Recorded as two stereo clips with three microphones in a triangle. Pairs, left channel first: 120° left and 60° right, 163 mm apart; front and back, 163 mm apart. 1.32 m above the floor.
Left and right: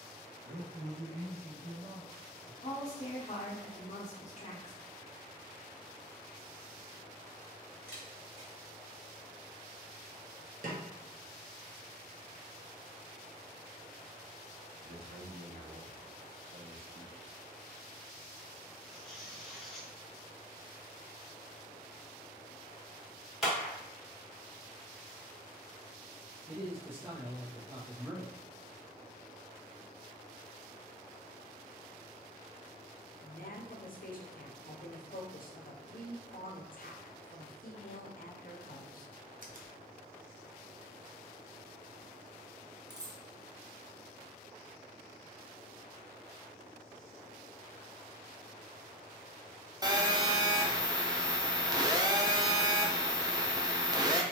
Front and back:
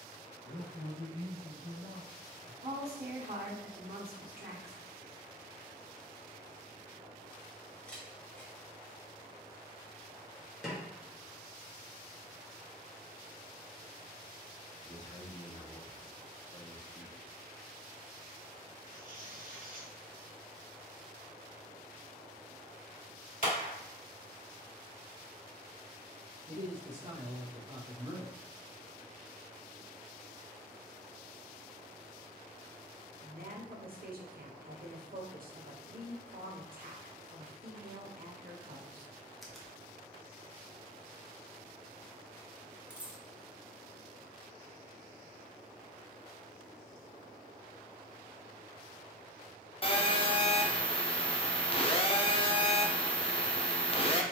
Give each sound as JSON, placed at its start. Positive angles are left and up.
{"t": 0.4, "sound": "a man speaking", "azimuth_deg": -55, "distance_m": 1.9}
{"t": 2.6, "sound": "a woman speaking", "azimuth_deg": 165, "distance_m": 1.0}
{"t": 7.8, "sound": "a camera shutter", "azimuth_deg": -80, "distance_m": 1.6}
{"t": 10.6, "sound": "a snare drum", "azimuth_deg": -95, "distance_m": 1.0}
{"t": 14.8, "sound": "a man speaking", "azimuth_deg": -55, "distance_m": 0.9}
{"t": 18.9, "sound": "tearing paper", "azimuth_deg": -150, "distance_m": 0.9}
{"t": 23.4, "sound": "a clap", "azimuth_deg": -150, "distance_m": 1.5}
{"t": 26.5, "sound": "a man speaking", "azimuth_deg": -140, "distance_m": 0.9}
{"t": 33.2, "sound": "a woman speaking", "azimuth_deg": 155, "distance_m": 0.8}
{"t": 39.4, "sound": "a finger snap", "azimuth_deg": -90, "distance_m": 0.7}
{"t": 42.9, "sound": "a dropped coin", "azimuth_deg": -105, "distance_m": 0.7}
{"t": 49.8, "sound": "a phone buzzing", "azimuth_deg": -15, "distance_m": 0.6}